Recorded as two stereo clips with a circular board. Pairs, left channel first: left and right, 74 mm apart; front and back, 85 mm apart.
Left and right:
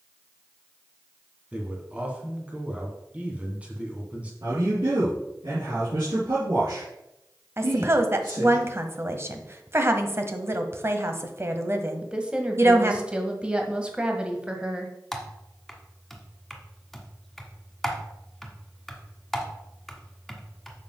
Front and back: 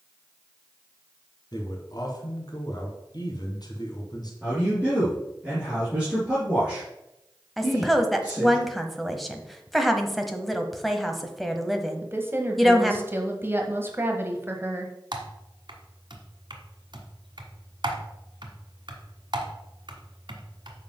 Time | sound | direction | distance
1.5 | a man speaking | 25° right | 2.5 m
4.4 | a man speaking | 105° right | 4 m
7.6 | a woman speaking | 90° right | 1.1 m
12.0 | a woman speaking | 150° right | 1.3 m
15.1 | typing on a keyboard | 175° left | 1.4 m